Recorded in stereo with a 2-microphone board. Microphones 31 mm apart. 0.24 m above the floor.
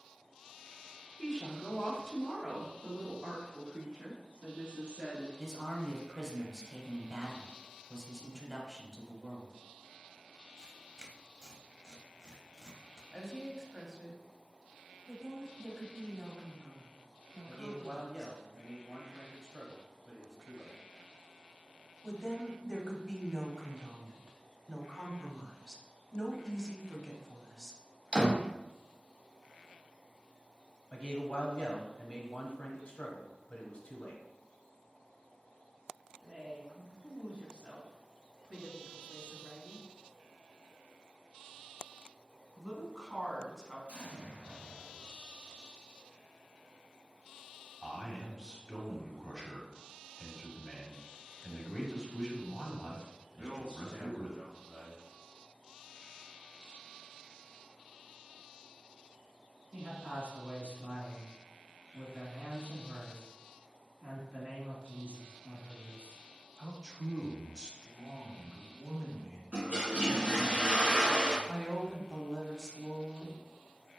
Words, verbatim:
He shall go off tomorrow, the little artful creature, Odysseus said. His army of prisoners taken in battle was his introduction to the world. As he expressed it, within there could be no control. He gave a wild yell and made one frantic struggle, but it was too late. Within there could be no condonement, no compromise, no easy forgetfulness. I gave a wild yell and made one frantic struggle, but it was too late. Hey, compose yourself, pleaded the place of writing. Little cards, how I am Stone Crusher, answered the man, and the greatest wish of my life is to rest over it outside. He had passed away smiling, with their hands in hers, and the name of Jesus on her lips. How true, strong, womanly. I opened the letter slowly,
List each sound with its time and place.
1.2 s a woman speaking: 10° left (ahead or behind), 1.6 m; by 5.3 s 55° right (ahead or behind), 3 m
5.4 s a man speaking: 10° left (ahead or behind), 0.9 m
10.6 s tearing paper: 20° right (ahead or behind), 0.9 m
13.1 s a woman speaking: 10° right (ahead or behind), 1.0 m
15.1 s a woman speaking: centre (ahead or behind), 1.6 m
17.5 s a man speaking: 15° left (ahead or behind), 1.0 m
22.0 s a woman speaking: 10° left (ahead or behind), 1.0 m
28.1 s a door slam: 30° right (ahead or behind), 0.9 m
30.9 s a man speaking: 30° left (ahead or behind), 1.0 m
36.2 s a woman speaking: 30° right (ahead or behind), 1.8 m
42.6 s a woman speaking: 10° right (ahead or behind), 2.5 m
43.9 s an explosion: 60° right (ahead or behind), 2 m
47.8 s a man speaking: 20° right (ahead or behind), 1.5 m
53.4 s a man speaking: 35° right (ahead or behind), 1.3 m
59.7 s a man speaking: 60° right (ahead or behind), 2 m
66.6 s a man speaking: 25° right (ahead or behind), 1.1 m
69.5 s a toilet flushing: 45° right (ahead or behind), 1.7 m
71.5 s a woman speaking: 15° right (ahead or behind), 1.0 m